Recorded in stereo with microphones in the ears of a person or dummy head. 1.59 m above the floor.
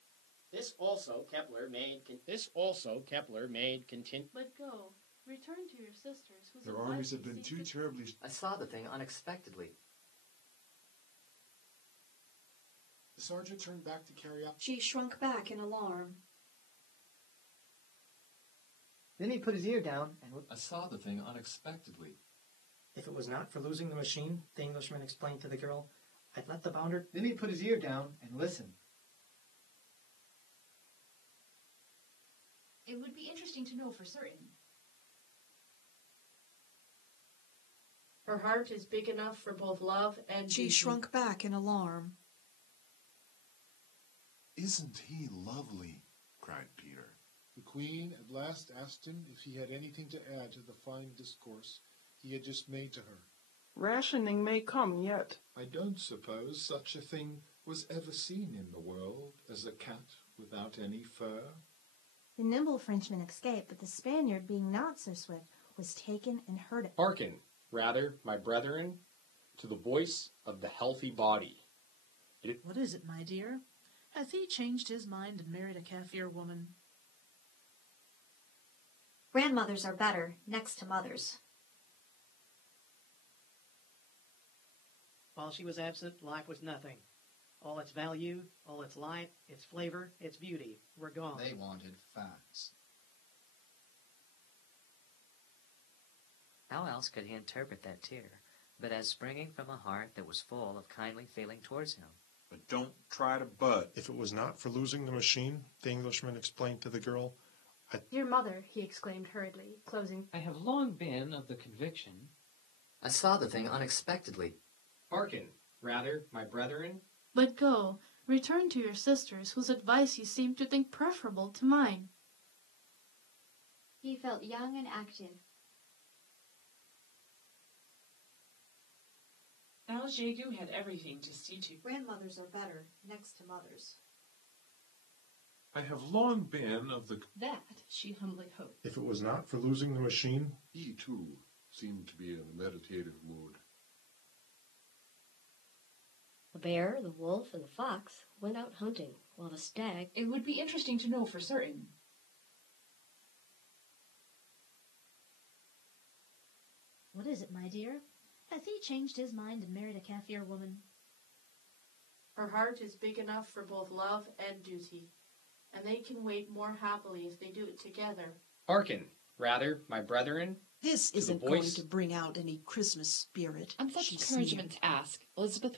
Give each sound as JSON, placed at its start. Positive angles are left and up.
{"t": 0.5, "sound": "a man speaking", "side_deg": -80, "distance_m": 1.7}
{"t": 2.3, "sound": "a man speaking", "side_deg": -40, "distance_m": 0.5}
{"t": 4.3, "sound": "a woman speaking", "side_deg": -10, "distance_m": 1.9}
{"t": 6.6, "sound": "a man speaking", "side_deg": -50, "distance_m": 1.0}
{"t": 8.2, "sound": "a man speaking", "side_deg": 10, "distance_m": 1.6}
{"t": 13.2, "sound": "a man speaking", "side_deg": -75, "distance_m": 1.5}
{"t": 14.6, "sound": "a woman speaking", "side_deg": -40, "distance_m": 1.4}
{"t": 19.2, "sound": "a man speaking", "side_deg": -15, "distance_m": 0.9}
{"t": 20.5, "sound": "a man speaking", "side_deg": 30, "distance_m": 1.9}
{"t": 23.0, "sound": "a man speaking", "side_deg": -65, "distance_m": 1.2}
{"t": 27.1, "sound": "a man speaking", "side_deg": -10, "distance_m": 2.5}
{"t": 32.9, "sound": "a woman speaking", "side_deg": -75, "distance_m": 2.0}
{"t": 38.3, "sound": "a woman speaking", "side_deg": -50, "distance_m": 1.5}
{"t": 40.5, "sound": "a woman speaking", "side_deg": 75, "distance_m": 0.6}
{"t": 44.6, "sound": "a man speaking", "side_deg": 40, "distance_m": 0.8}
{"t": 47.6, "sound": "a man speaking", "side_deg": -20, "distance_m": 1.0}
{"t": 53.8, "sound": "a woman speaking", "side_deg": 25, "distance_m": 0.6}
{"t": 55.6, "sound": "a man speaking", "side_deg": -60, "distance_m": 1.0}
{"t": 62.4, "sound": "a woman speaking", "side_deg": 75, "distance_m": 0.6}
{"t": 67.0, "sound": "a man speaking", "side_deg": -20, "distance_m": 0.9}
{"t": 72.6, "sound": "a woman speaking", "side_deg": -60, "distance_m": 0.6}
{"t": 79.3, "sound": "a woman speaking", "side_deg": 5, "distance_m": 1.2}
{"t": 85.4, "sound": "a man speaking", "side_deg": 0, "distance_m": 0.7}
{"t": 91.3, "sound": "a man speaking", "side_deg": 80, "distance_m": 1.5}
{"t": 96.7, "sound": "a man speaking", "side_deg": 60, "distance_m": 0.7}
{"t": 102.5, "sound": "a man speaking", "side_deg": 50, "distance_m": 0.9}
{"t": 104.0, "sound": "a man speaking", "side_deg": 75, "distance_m": 0.6}
{"t": 108.1, "sound": "a woman speaking", "side_deg": 15, "distance_m": 0.7}
{"t": 110.3, "sound": "a man speaking", "side_deg": 40, "distance_m": 0.7}
{"t": 113.0, "sound": "a man speaking", "side_deg": 55, "distance_m": 1.2}
{"t": 115.1, "sound": "a man speaking", "side_deg": -15, "distance_m": 2.5}
{"t": 117.3, "sound": "a woman speaking", "side_deg": -80, "distance_m": 0.7}
{"t": 124.0, "sound": "a woman speaking", "side_deg": 0, "distance_m": 1.5}
{"t": 129.9, "sound": "a woman speaking", "side_deg": -15, "distance_m": 2.0}
{"t": 131.8, "sound": "a woman speaking", "side_deg": -50, "distance_m": 1.4}
{"t": 135.8, "sound": "a man speaking", "side_deg": -80, "distance_m": 1.2}
{"t": 137.3, "sound": "a woman speaking", "side_deg": -30, "distance_m": 1.7}
{"t": 138.8, "sound": "a man speaking", "side_deg": -70, "distance_m": 0.8}
{"t": 140.7, "sound": "a man speaking", "side_deg": -75, "distance_m": 1.2}
{"t": 146.5, "sound": "a woman speaking", "side_deg": 0, "distance_m": 1.3}
{"t": 150.2, "sound": "a woman speaking", "side_deg": -20, "distance_m": 1.9}
{"t": 157.1, "sound": "a woman speaking", "side_deg": 60, "distance_m": 0.7}
{"t": 162.4, "sound": "a woman speaking", "side_deg": -70, "distance_m": 1.8}
{"t": 168.7, "sound": "a man speaking", "side_deg": 0, "distance_m": 1.2}
{"t": 170.8, "sound": "a woman speaking", "side_deg": 90, "distance_m": 0.7}
{"t": 173.8, "sound": "a woman speaking", "side_deg": -40, "distance_m": 0.6}